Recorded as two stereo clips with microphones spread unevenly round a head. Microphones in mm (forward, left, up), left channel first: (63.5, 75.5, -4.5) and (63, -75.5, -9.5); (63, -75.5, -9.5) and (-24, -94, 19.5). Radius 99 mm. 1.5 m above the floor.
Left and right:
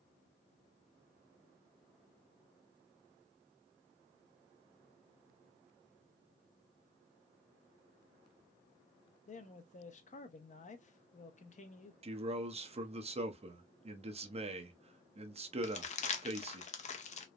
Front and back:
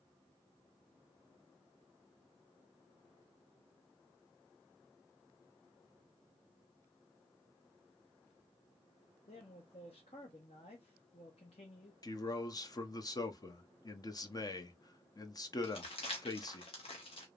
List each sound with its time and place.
9.3 s a man speaking: 60° left, 0.7 m
12.0 s a man speaking: 40° right, 0.8 m
15.6 s crumpling: 60° left, 0.6 m